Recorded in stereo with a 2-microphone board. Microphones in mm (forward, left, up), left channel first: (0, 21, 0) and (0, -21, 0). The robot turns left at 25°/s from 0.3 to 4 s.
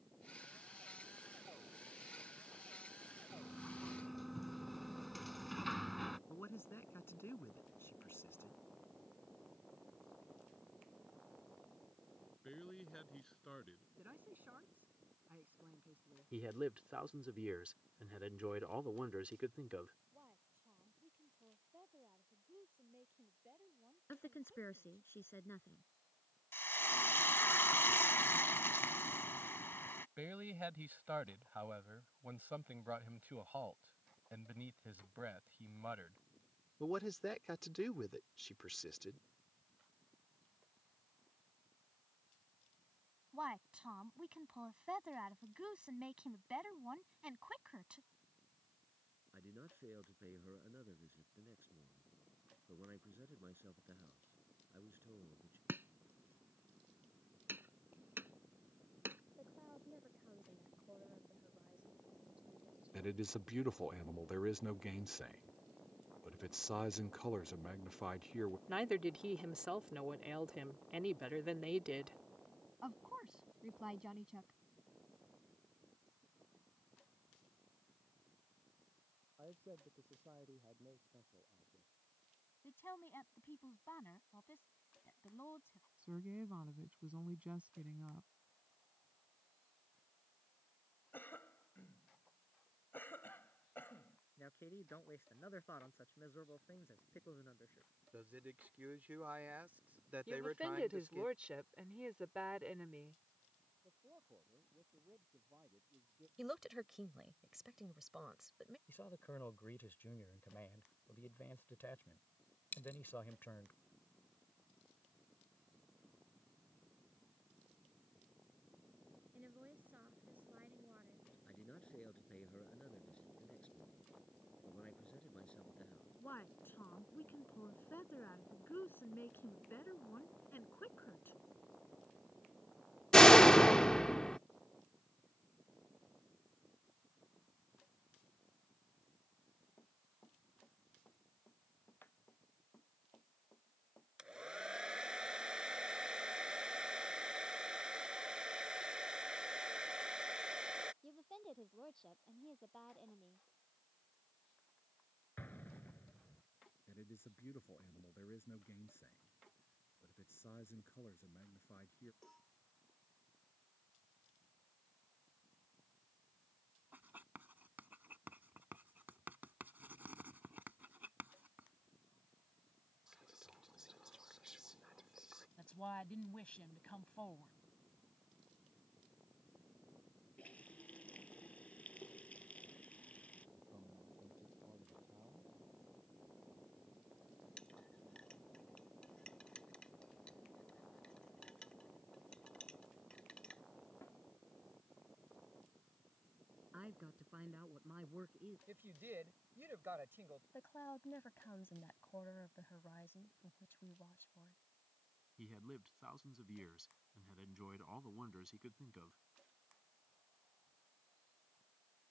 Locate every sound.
3.3 s a sliding door: 20° left (ahead or behind); by 6.2 s centre (ahead or behind)
6.3 s a man speaking: 80° left
12.4 s a man speaking: 15° left (ahead or behind)
14.0 s a man speaking: 50° right (ahead or behind)
16.3 s a man speaking: 30° right (ahead or behind)
20.1 s a woman speaking: 55° right (ahead or behind)
24.1 s a woman speaking: 75° left (ahead or behind)
26.5 s frying: 70° left (ahead or behind)
30.2 s a man speaking: 50° right (ahead or behind)
36.8 s a man speaking: 5° left (ahead or behind)
43.3 s a woman speaking: 25° right (ahead or behind)
49.3 s a man speaking: 65° right (ahead or behind)
55.7 s chopping: 65° right (ahead or behind)
59.4 s a woman speaking: 30° right (ahead or behind)
62.9 s a man speaking: 10° right (ahead or behind)
68.7 s a woman speaking: 20° right (ahead or behind)
72.8 s a woman speaking: 20° right (ahead or behind)
79.4 s a man speaking: 70° right (ahead or behind)
82.6 s a woman speaking: 65° left (ahead or behind)
86.0 s a woman speaking: 35° right (ahead or behind)
91.1 s a cough: 60° left (ahead or behind)
94.4 s a man speaking: 80° left
98.1 s a man speaking: 45° right (ahead or behind)
100.3 s a woman speaking: 30° right (ahead or behind)
103.8 s a man speaking: 55° right (ahead or behind)
106.4 s a woman speaking: 10° right (ahead or behind)
108.9 s a man speaking: 55° left (ahead or behind)
112.7 s a dropped coin: 50° left (ahead or behind)
119.3 s a woman speaking: 45° right (ahead or behind)
121.5 s a man speaking: 25° left (ahead or behind)
126.2 s a woman speaking: 60° left (ahead or behind)
133.1 s a door slam: 20° left (ahead or behind)
139.8 s running footsteps: 65° left (ahead or behind); by 144.1 s 50° left (ahead or behind)
144.2 s a hair dryer: 20° right (ahead or behind)
151.0 s a woman speaking: 15° left (ahead or behind)
155.4 s an explosion: 50° left (ahead or behind)
156.9 s a man speaking: 80° left
162.2 s a cowbell: 15° left (ahead or behind)
166.9 s writing: 50° right (ahead or behind)
173.1 s whispering: 15° right (ahead or behind)
175.6 s a woman speaking: 30° left (ahead or behind)
180.4 s a running tap: 35° left (ahead or behind)
183.6 s a man speaking: 65° right (ahead or behind)
187.6 s a clink: 25° left (ahead or behind)
194.0 s a snare drum: 85° left
196.7 s a man speaking: 35° right (ahead or behind)
198.7 s a woman speaking: 65° right (ahead or behind)
200.5 s a woman speaking: 70° left (ahead or behind)
205.4 s a man speaking: 10° right (ahead or behind)